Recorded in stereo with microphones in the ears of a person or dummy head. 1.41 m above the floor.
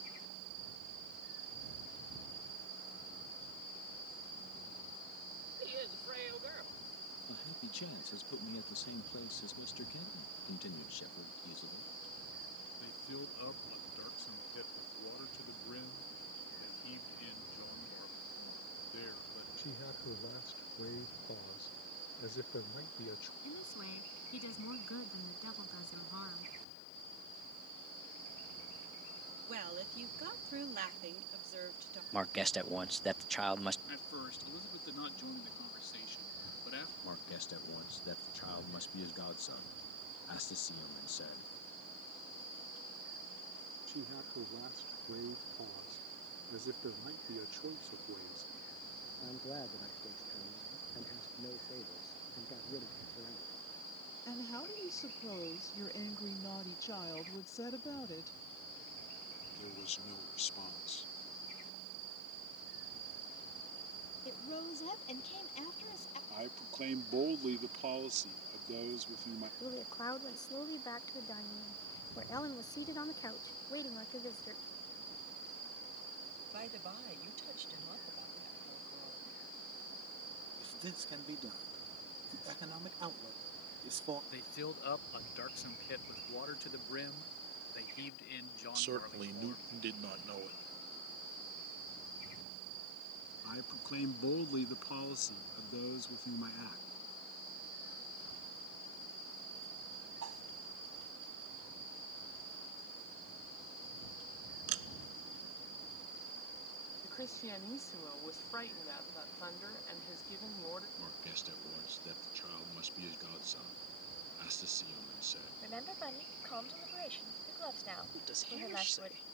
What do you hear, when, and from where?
5.6 s a woman speaking: 55° right (ahead or behind)
7.3 s a man speaking: 75° left (ahead or behind)
12.8 s a man speaking: 75° left (ahead or behind)
19.6 s a man speaking: 65° left (ahead or behind)
23.4 s a woman speaking: 80° left
29.5 s a woman speaking: 50° right (ahead or behind)
32.1 s a man speaking: centre (ahead or behind)
33.9 s a man speaking: 65° left (ahead or behind)
37.0 s a man speaking: 70° left (ahead or behind)
43.9 s a man speaking: 75° right (ahead or behind)
49.2 s a man speaking: 15° left (ahead or behind)
54.3 s a woman speaking: 20° left (ahead or behind)
59.5 s a man speaking: 35° left (ahead or behind)
64.2 s a woman speaking: 35° left (ahead or behind)
66.3 s a man speaking: 40° right (ahead or behind)
69.6 s a woman speaking: 15° left (ahead or behind)
76.5 s a woman speaking: 45° right (ahead or behind)
80.6 s a man speaking: 25° right (ahead or behind)
84.3 s a man speaking: 50° left (ahead or behind)
88.8 s a man speaking: 50° right (ahead or behind)
93.4 s a man speaking: 80° left
100.2 s a whoosh: 85° right
104.7 s a door slam: 85° right
107.0 s a woman speaking: 10° left (ahead or behind)
111.0 s a man speaking: 15° right (ahead or behind)
115.6 s a woman speaking: 5° left (ahead or behind)
118.1 s a woman speaking: 50° right (ahead or behind)